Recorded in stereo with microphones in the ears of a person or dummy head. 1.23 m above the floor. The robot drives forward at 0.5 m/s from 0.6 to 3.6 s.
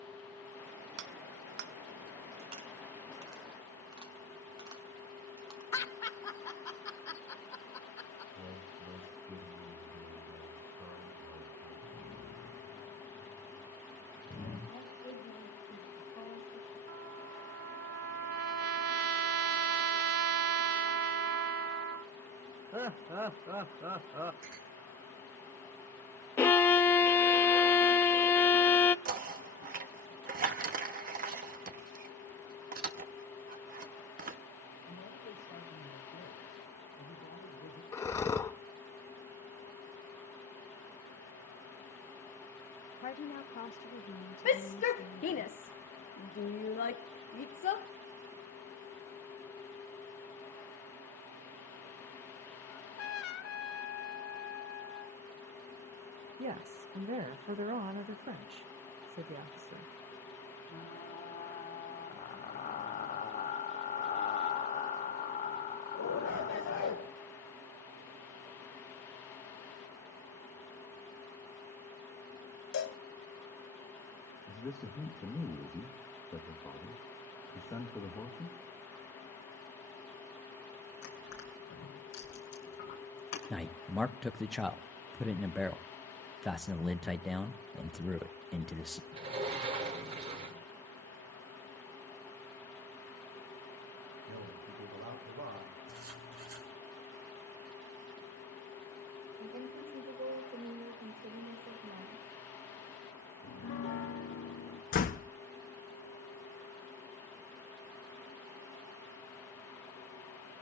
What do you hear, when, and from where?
1.0 s cutlery clinking: 55° right (ahead or behind), 0.5 m; by 5.6 s 20° right (ahead or behind), 1.3 m
5.7 s laughter: 15° left (ahead or behind), 1.4 m
8.3 s a man speaking: 15° right (ahead or behind), 7 m
11.8 s a sliding door: 25° left (ahead or behind), 8.5 m
14.7 s a woman speaking: 20° left (ahead or behind), 6.5 m
16.9 s a trumpet: 55° right (ahead or behind), 0.9 m
22.7 s laughter: 15° right (ahead or behind), 0.8 m
24.4 s a clink: 65° right (ahead or behind), 2 m
26.4 s a violin: 10° left (ahead or behind), 0.6 m
29.1 s knocking: 45° right (ahead or behind), 1.1 m
34.9 s a man speaking: 50° left (ahead or behind), 3.5 m
37.9 s breathing: 15° left (ahead or behind), 0.6 m
43.0 s a woman speaking: 35° left (ahead or behind), 0.7 m
44.5 s a shout: 40° left (ahead or behind), 0.7 m
52.7 s a trumpet: 85° left, 4.5 m
56.4 s a woman speaking: 35° right (ahead or behind), 0.7 m
60.7 s frying: 35° left (ahead or behind), 3.5 m
65.9 s a shout: 60° left (ahead or behind), 4.5 m
72.7 s a cowbell: 65° left (ahead or behind), 4.5 m
74.5 s a man speaking: 15° left (ahead or behind), 1.4 m
81.0 s crushing: 55° left (ahead or behind), 7 m
83.5 s a man speaking: 5° right (ahead or behind), 0.6 m
89.1 s a sliding door: 30° right (ahead or behind), 1.0 m
94.3 s a man speaking: 75° right (ahead or behind), 5 m
95.9 s writing: 50° right (ahead or behind), 2.5 m
99.4 s a woman speaking: 45° right (ahead or behind), 5.5 m
103.4 s a piano: 65° left (ahead or behind), 1.4 m
104.9 s a door slam: 40° left (ahead or behind), 0.9 m